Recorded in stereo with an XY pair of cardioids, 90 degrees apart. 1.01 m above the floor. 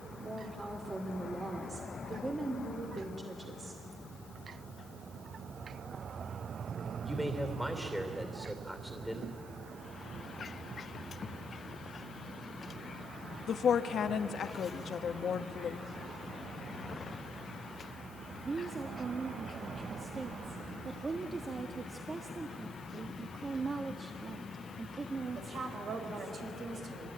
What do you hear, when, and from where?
0.2 s a woman speaking: 30° right, 3 m
7.0 s a man speaking: 5° right, 3 m
13.5 s a woman speaking: 65° left, 1.3 m
18.4 s a woman speaking: 35° right, 1.6 m
25.4 s a woman speaking: 60° right, 4.5 m